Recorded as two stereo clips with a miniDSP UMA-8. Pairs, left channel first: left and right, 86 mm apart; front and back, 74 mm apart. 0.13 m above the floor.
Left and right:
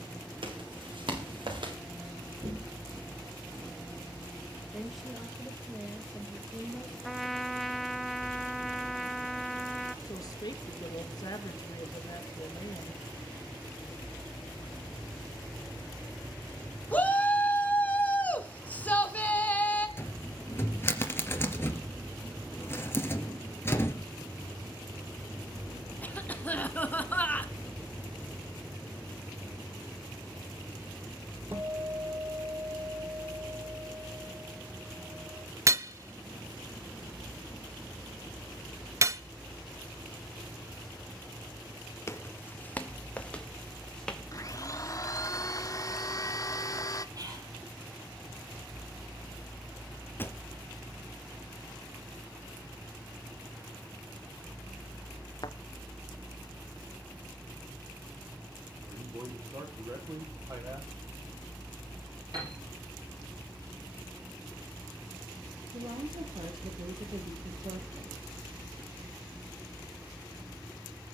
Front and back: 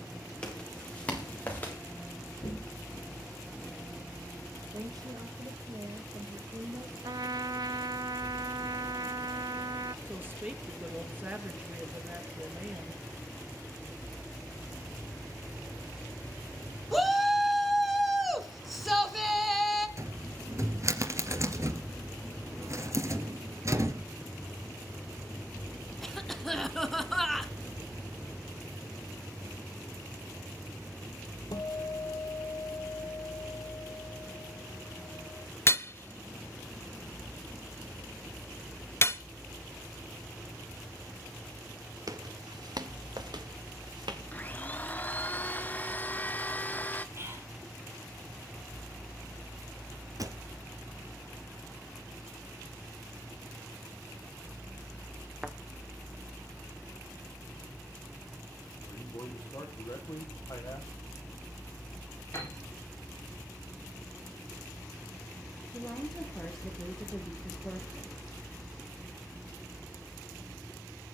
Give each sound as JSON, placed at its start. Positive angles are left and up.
{"t": 0.4, "sound": "footsteps", "azimuth_deg": -75, "distance_m": 6.0}
{"t": 2.4, "sound": "knocking", "azimuth_deg": -30, "distance_m": 10.0}
{"t": 4.7, "sound": "a woman speaking", "azimuth_deg": 180, "distance_m": 2.5}
{"t": 7.0, "sound": "a trumpet", "azimuth_deg": 180, "distance_m": 0.5}
{"t": 10.1, "sound": "a woman speaking", "azimuth_deg": 120, "distance_m": 2.5}
{"t": 16.9, "sound": "a shout", "azimuth_deg": 95, "distance_m": 1.0}
{"t": 20.0, "sound": "a cupboard door", "azimuth_deg": 145, "distance_m": 1.7}
{"t": 26.0, "sound": "a cough", "azimuth_deg": 80, "distance_m": 1.3}
{"t": 31.5, "sound": "a guitar", "azimuth_deg": -25, "distance_m": 1.7}
{"t": 35.7, "sound": "hammering", "azimuth_deg": -45, "distance_m": 0.7}
{"t": 42.1, "sound": "footsteps", "azimuth_deg": 145, "distance_m": 1.0}
{"t": 44.3, "sound": "a blender", "azimuth_deg": 60, "distance_m": 0.7}
{"t": 47.1, "sound": "whispering", "azimuth_deg": -130, "distance_m": 4.5}
{"t": 50.2, "sound": "a pop", "azimuth_deg": 150, "distance_m": 1.0}
{"t": 55.4, "sound": "a thud", "azimuth_deg": 105, "distance_m": 0.9}
{"t": 58.9, "sound": "a man speaking", "azimuth_deg": -45, "distance_m": 4.5}
{"t": 62.3, "sound": "a piano", "azimuth_deg": -55, "distance_m": 7.0}
{"t": 65.7, "sound": "a woman speaking", "azimuth_deg": -80, "distance_m": 2.0}